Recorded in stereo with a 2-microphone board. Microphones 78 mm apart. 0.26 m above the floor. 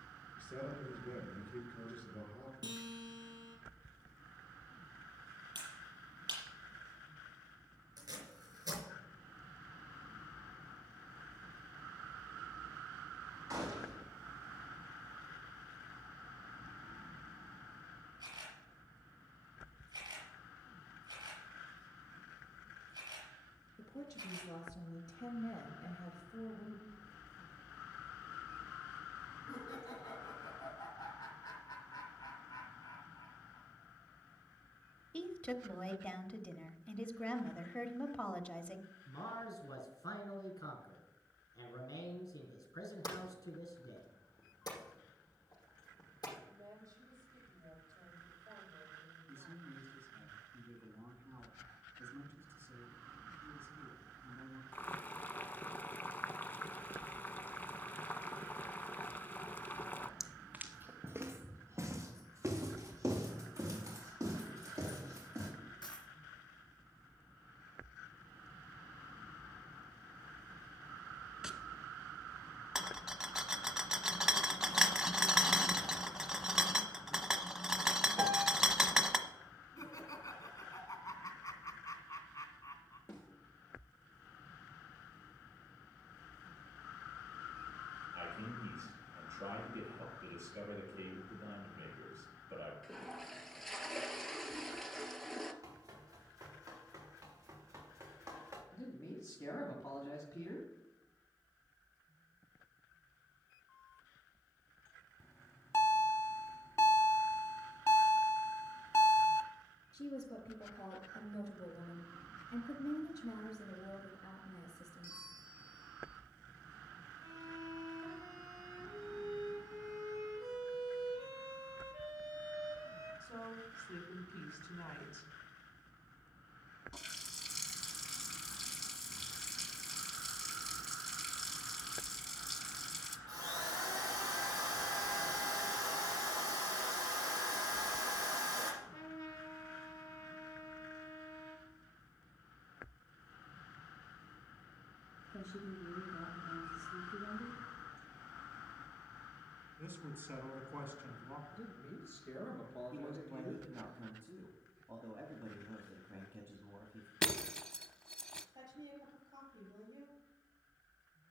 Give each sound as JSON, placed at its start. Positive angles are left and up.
{"t": 0.4, "sound": "a man speaking", "side_deg": 20, "distance_m": 4.0}
{"t": 2.6, "sound": "a guitar", "side_deg": -80, "distance_m": 3.0}
{"t": 5.5, "sound": "a finger snap", "side_deg": -75, "distance_m": 7.5}
{"t": 8.0, "sound": "tape being pulled", "side_deg": -60, "distance_m": 5.0}
{"t": 13.5, "sound": "a gunshot", "side_deg": -50, "distance_m": 8.5}
{"t": 18.2, "sound": "a camera shutter", "side_deg": -70, "distance_m": 6.0}
{"t": 23.8, "sound": "a woman speaking", "side_deg": 55, "distance_m": 4.0}
{"t": 26.9, "sound": "a whoosh", "side_deg": 10, "distance_m": 1.4}
{"t": 29.5, "sound": "laughter", "side_deg": 65, "distance_m": 3.5}
{"t": 35.1, "sound": "a woman speaking", "side_deg": 20, "distance_m": 1.0}
{"t": 39.1, "sound": "a man speaking", "side_deg": 60, "distance_m": 4.0}
{"t": 43.0, "sound": "hammering", "side_deg": 60, "distance_m": 5.5}
{"t": 46.5, "sound": "a woman speaking", "side_deg": -45, "distance_m": 9.0}
{"t": 49.3, "sound": "a man speaking", "side_deg": -30, "distance_m": 2.5}
{"t": 54.7, "sound": "boiling", "side_deg": 25, "distance_m": 0.6}
{"t": 60.2, "sound": "footsteps", "side_deg": -5, "distance_m": 0.7}
{"t": 65.8, "sound": "a dropped coin", "side_deg": 85, "distance_m": 1.6}
{"t": 71.4, "sound": "tapping", "side_deg": -10, "distance_m": 0.9}
{"t": 72.8, "sound": "a rattle", "side_deg": -5, "distance_m": 1.1}
{"t": 78.2, "sound": "a piano", "side_deg": -35, "distance_m": 1.2}
{"t": 79.8, "sound": "laughter", "side_deg": 55, "distance_m": 3.0}
{"t": 83.1, "sound": "a snare drum", "side_deg": 35, "distance_m": 4.5}
{"t": 88.1, "sound": "a man speaking", "side_deg": -40, "distance_m": 6.0}
{"t": 92.8, "sound": "a toilet flushing", "side_deg": 5, "distance_m": 1.3}
{"t": 95.6, "sound": "running footsteps", "side_deg": -50, "distance_m": 6.0}
{"t": 98.7, "sound": "a man speaking", "side_deg": 45, "distance_m": 2.5}
{"t": 105.2, "sound": "a bell", "side_deg": 40, "distance_m": 0.9}
{"t": 109.9, "sound": "a woman speaking", "side_deg": 60, "distance_m": 4.0}
{"t": 115.0, "sound": "a bell", "side_deg": -25, "distance_m": 3.0}
{"t": 117.2, "sound": "a violin", "side_deg": -55, "distance_m": 6.0}
{"t": 123.2, "sound": "a woman speaking", "side_deg": 50, "distance_m": 1.5}
{"t": 126.9, "sound": "a running tap", "side_deg": 5, "distance_m": 1.2}
{"t": 133.3, "sound": "a drill", "side_deg": -60, "distance_m": 7.5}
{"t": 138.8, "sound": "a trumpet", "side_deg": 75, "distance_m": 2.0}
{"t": 145.3, "sound": "a woman speaking", "side_deg": 40, "distance_m": 5.0}
{"t": 149.8, "sound": "a man speaking", "side_deg": -30, "distance_m": 2.0}
{"t": 151.5, "sound": "a man speaking", "side_deg": 30, "distance_m": 4.5}
{"t": 152.9, "sound": "a man speaking", "side_deg": -35, "distance_m": 1.7}
{"t": 157.2, "sound": "breaking glass", "side_deg": 15, "distance_m": 0.5}
{"t": 158.6, "sound": "a woman speaking", "side_deg": -65, "distance_m": 6.5}